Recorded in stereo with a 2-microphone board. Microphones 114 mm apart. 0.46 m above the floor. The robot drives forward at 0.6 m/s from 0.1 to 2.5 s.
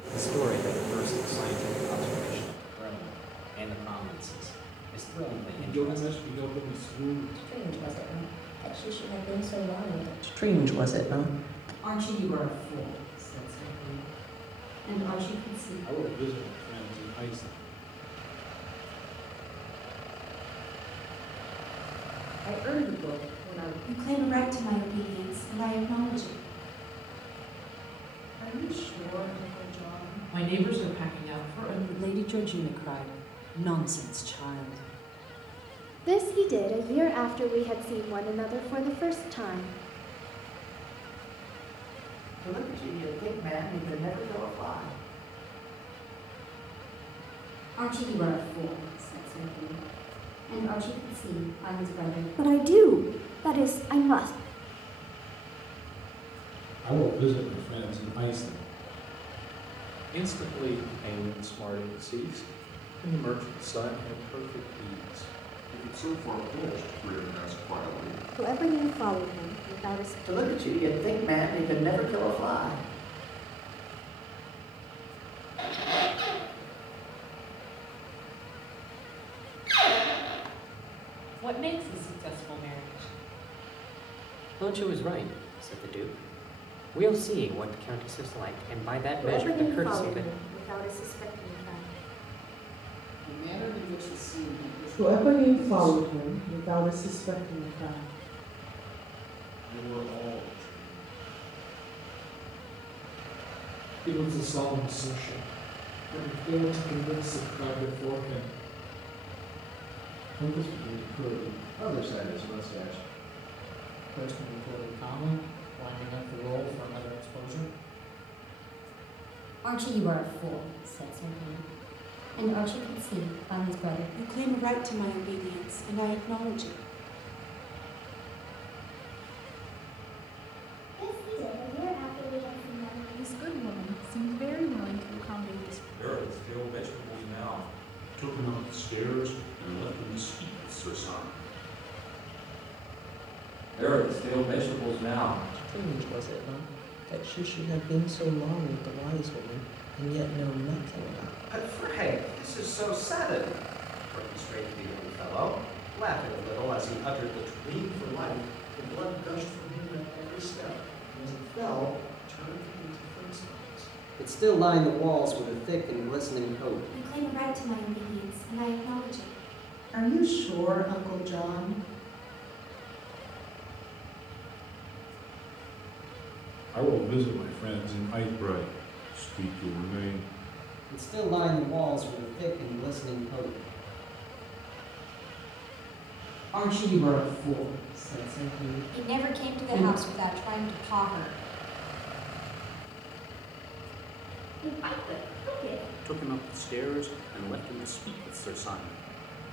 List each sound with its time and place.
0.1 s a man speaking: 20° left (ahead or behind), 0.8 m; by 6.3 s 10° left (ahead or behind), 1.8 m
5.6 s a man speaking: 40° right (ahead or behind), 1.3 m
7.3 s a woman speaking: 35° left (ahead or behind), 1.1 m
10.2 s a woman speaking: 25° right (ahead or behind), 0.9 m
11.8 s a woman speaking: 35° left (ahead or behind), 4 m
15.8 s a man speaking: 10° left (ahead or behind), 1.3 m
22.4 s a woman speaking: 20° right (ahead or behind), 1.2 m
23.9 s a woman speaking: 25° left (ahead or behind), 3.5 m
28.4 s a woman speaking: 50° left (ahead or behind), 2 m
30.3 s a woman speaking: 20° right (ahead or behind), 3 m
31.9 s a woman speaking: 45° left (ahead or behind), 1.1 m
36.1 s a woman speaking: centre (ahead or behind), 0.7 m
42.4 s a man speaking: 5° right (ahead or behind), 3 m
47.8 s a woman speaking: 20° left (ahead or behind), 4 m
52.4 s a woman speaking: 15° right (ahead or behind), 0.7 m
56.8 s a man speaking: 45° right (ahead or behind), 2 m
60.1 s a man speaking: 25° left (ahead or behind), 1.6 m
65.7 s a man speaking: 55° left (ahead or behind), 2.5 m
68.4 s a woman speaking: 25° left (ahead or behind), 0.7 m
70.2 s a man speaking: 40° left (ahead or behind), 1.9 m
75.6 s a squeak: 35° left (ahead or behind), 1.0 m
81.4 s a woman speaking: 15° left (ahead or behind), 1.9 m
84.6 s a man speaking: 5° left (ahead or behind), 1.0 m
89.2 s a woman speaking: 15° left (ahead or behind), 1.2 m
93.2 s a man speaking: 45° right (ahead or behind), 3 m
95.0 s a woman speaking: 50° right (ahead or behind), 1.9 m
99.7 s a man speaking: 45° left (ahead or behind), 4.5 m
104.0 s a man speaking: 10° left (ahead or behind), 4.5 m
110.4 s a man speaking: 40° right (ahead or behind), 2.5 m
114.2 s a man speaking: 35° right (ahead or behind), 1.3 m
119.6 s a woman speaking: 45° right (ahead or behind), 1.5 m
124.2 s a woman speaking: 50° left (ahead or behind), 1.1 m
131.0 s a woman speaking: 50° left (ahead or behind), 2.5 m
133.1 s a woman speaking: 5° left (ahead or behind), 0.8 m
135.9 s a man speaking: 25° right (ahead or behind), 3.5 m
138.0 s a man speaking: 50° right (ahead or behind), 3 m
143.8 s a man speaking: 5° left (ahead or behind), 2 m
145.5 s a woman speaking: 35° right (ahead or behind), 1.1 m
151.5 s a man speaking: 10° right (ahead or behind), 2.5 m
157.6 s a man speaking: 5° left (ahead or behind), 4.5 m
164.2 s a man speaking: 35° right (ahead or behind), 1.6 m
166.9 s a woman speaking: 35° left (ahead or behind), 3 m
169.9 s a woman speaking: 30° left (ahead or behind), 3.5 m
176.7 s a man speaking: 15° left (ahead or behind), 1.7 m
178.4 s a man speaking: 15° left (ahead or behind), 1.5 m
180.9 s a man speaking: 40° right (ahead or behind), 2 m
186.5 s a woman speaking: 5° right (ahead or behind), 3 m
188.9 s a woman speaking: 40° right (ahead or behind), 1.5 m
194.6 s a woman speaking: 25° left (ahead or behind), 4.5 m
195.9 s a man speaking: 20° left (ahead or behind), 0.7 m